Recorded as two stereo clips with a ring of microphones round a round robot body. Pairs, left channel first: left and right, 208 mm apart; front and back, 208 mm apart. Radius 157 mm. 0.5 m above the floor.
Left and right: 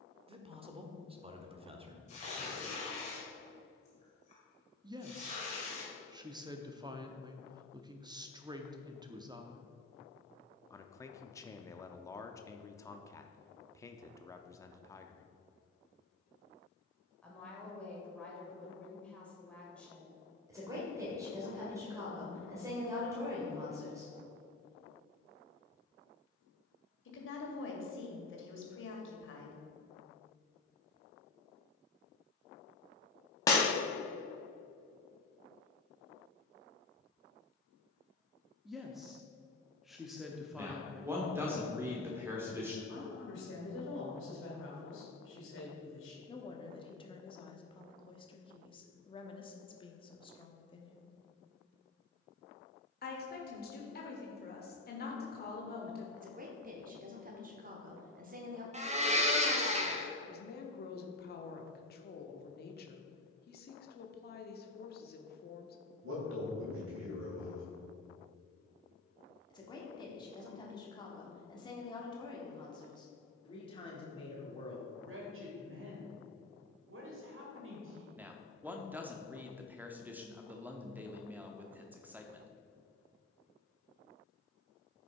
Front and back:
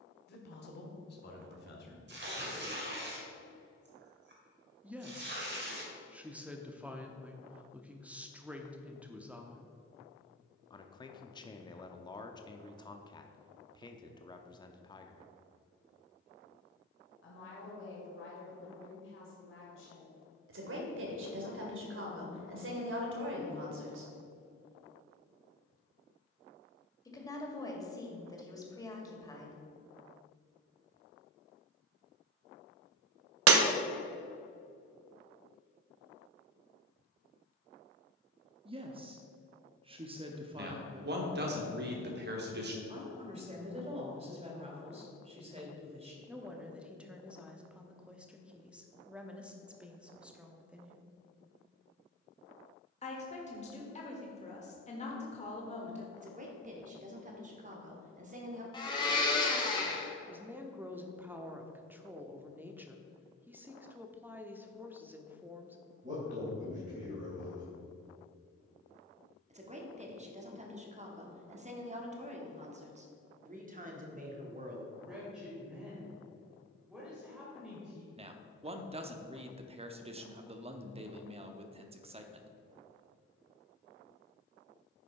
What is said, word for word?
Is it possible? Sputtered the professor. "Yes," she said defiantly, looking straight into his eye. On a clanking chain they led a large, angry tomcat, painted to represent a tiger. A mile away, the rider rode past the wagon shed. It's a great pity she doesn't come to Chicago and sing in the auditorium concerts. He could not avoid seeing that he was preoccupied. "Yes," she said Now, defiantly. one doesn't read the Paris edition. "I don't understand it at all, Missus Van Raffles," she said peevishly. No wonder that he turned his eyes upon the cloister keys, reminiscence being so strong within him. I expect him to do everything for us, and not to call a moment of... It's a great pity she doesn't come to Chicago and sing in the... As man grows in power of control over nature, he seeks to apply these forces in forms. What dull movie to hear out of? It's a great pity she doesn't come to Chicago and sing in the auditorium concerts. Three times it made her world. Wretched men. What is happening to you? Now, one doesn't read the Paris edition of the London Daily Mail with tense excitement.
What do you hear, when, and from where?
0.3 s a man speaking: 30° right, 1.5 m
2.1 s tearing paper: 150° left, 2 m
4.8 s a woman speaking: 110° right, 0.7 m
10.7 s a man speaking: 35° left, 0.7 m
17.2 s a woman speaking: 5° left, 2.5 m
20.5 s a woman speaking: 165° right, 1.8 m
27.1 s a woman speaking: 75° left, 2 m
33.5 s breaking glass: 170° left, 0.8 m
38.6 s a woman speaking: 175° right, 0.8 m
40.6 s a man speaking: 165° right, 1.5 m
42.9 s a woman speaking: 125° left, 2.5 m
46.3 s a woman speaking: 105° left, 1.2 m
53.0 s a woman speaking: 55° left, 1.6 m
56.2 s a woman speaking: 130° right, 1.1 m
58.7 s a blender: 55° right, 1.2 m
60.3 s a woman speaking: 100° left, 1.0 m
66.0 s a man speaking: 120° right, 3 m
69.5 s a woman speaking: 150° left, 1.5 m
73.5 s a man speaking: 150° left, 1.6 m
75.0 s a man speaking: 95° right, 2 m
78.2 s a man speaking: 165° right, 0.7 m